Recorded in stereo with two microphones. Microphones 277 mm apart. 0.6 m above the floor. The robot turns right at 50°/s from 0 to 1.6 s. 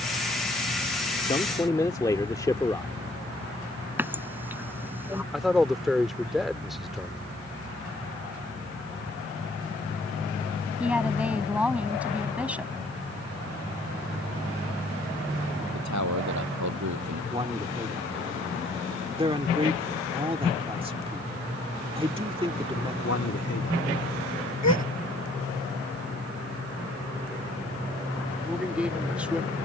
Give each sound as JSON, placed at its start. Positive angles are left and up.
{"t": 1.3, "sound": "a man speaking", "side_deg": 25}
{"t": 4.0, "sound": "a running tap", "side_deg": -5}
{"t": 5.3, "sound": "a man speaking", "side_deg": 0}
{"t": 10.8, "sound": "a woman speaking", "side_deg": -5}
{"t": 15.7, "sound": "a man speaking", "side_deg": -85}
{"t": 17.3, "sound": "a man speaking", "side_deg": -20}
{"t": 23.0, "sound": "a man speaking", "side_deg": 60}
{"t": 24.6, "sound": "a gasp", "side_deg": 75}
{"t": 28.4, "sound": "a man speaking", "side_deg": -5}